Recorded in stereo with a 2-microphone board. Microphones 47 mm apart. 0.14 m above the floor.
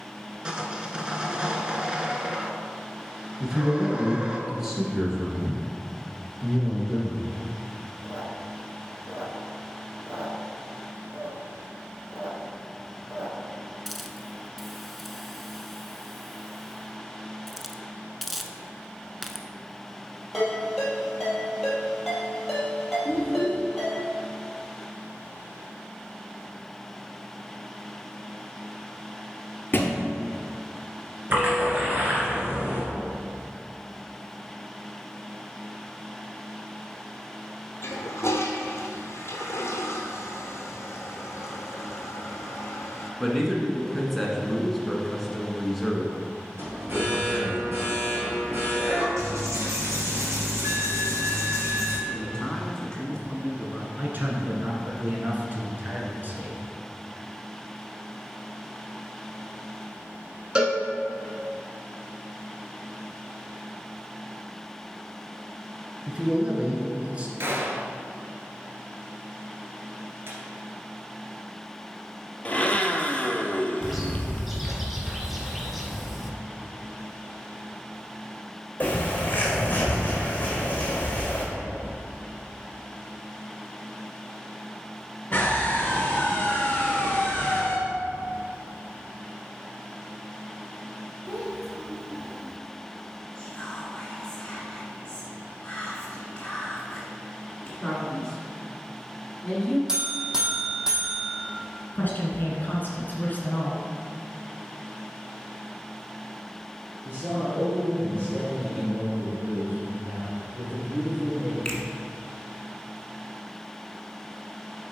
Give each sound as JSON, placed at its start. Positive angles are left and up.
{"t": 0.5, "sound": "sawing", "side_deg": -20, "distance_m": 0.7}
{"t": 3.4, "sound": "a man speaking", "side_deg": -10, "distance_m": 2.0}
{"t": 8.0, "sound": "a squeak", "side_deg": -55, "distance_m": 1.0}
{"t": 13.9, "sound": "a hiss", "side_deg": 0, "distance_m": 0.5}
{"t": 20.3, "sound": "a ringtone", "side_deg": 0, "distance_m": 2.5}
{"t": 23.1, "sound": "a child speaking", "side_deg": -50, "distance_m": 1.4}
{"t": 29.7, "sound": "a thud", "side_deg": 45, "distance_m": 1.1}
{"t": 31.3, "sound": "a splash", "side_deg": -35, "distance_m": 2.0}
{"t": 37.8, "sound": "a toilet flushing", "side_deg": 75, "distance_m": 0.9}
{"t": 43.2, "sound": "a man speaking", "side_deg": 5, "distance_m": 1.3}
{"t": 46.6, "sound": "an alarm", "side_deg": -55, "distance_m": 2.5}
{"t": 49.2, "sound": "a dropped coin", "side_deg": -75, "distance_m": 2.5}
{"t": 52.1, "sound": "a man speaking", "side_deg": 20, "distance_m": 1.2}
{"t": 54.0, "sound": "a man speaking", "side_deg": -40, "distance_m": 1.5}
{"t": 60.5, "sound": "a cowbell", "side_deg": -20, "distance_m": 1.3}
{"t": 66.1, "sound": "a man speaking", "side_deg": -25, "distance_m": 1.5}
{"t": 67.4, "sound": "a gunshot", "side_deg": -55, "distance_m": 0.9}
{"t": 70.3, "sound": "a squeak", "side_deg": -55, "distance_m": 1.8}
{"t": 72.5, "sound": "a blender", "side_deg": 30, "distance_m": 0.8}
{"t": 73.8, "sound": "a bird", "side_deg": 0, "distance_m": 1.1}
{"t": 78.8, "sound": "a bird", "side_deg": 40, "distance_m": 1.7}
{"t": 85.3, "sound": "a scream", "side_deg": 35, "distance_m": 1.4}
{"t": 91.3, "sound": "a child speaking", "side_deg": 0, "distance_m": 2.5}
{"t": 93.3, "sound": "whispering", "side_deg": 25, "distance_m": 1.3}
{"t": 97.8, "sound": "a man speaking", "side_deg": 5, "distance_m": 1.8}
{"t": 99.9, "sound": "a buzzer", "side_deg": -15, "distance_m": 1.8}
{"t": 102.0, "sound": "a woman speaking", "side_deg": 40, "distance_m": 1.5}
{"t": 107.0, "sound": "a man speaking", "side_deg": -40, "distance_m": 2.0}
{"t": 111.7, "sound": "a finger snap", "side_deg": 20, "distance_m": 1.2}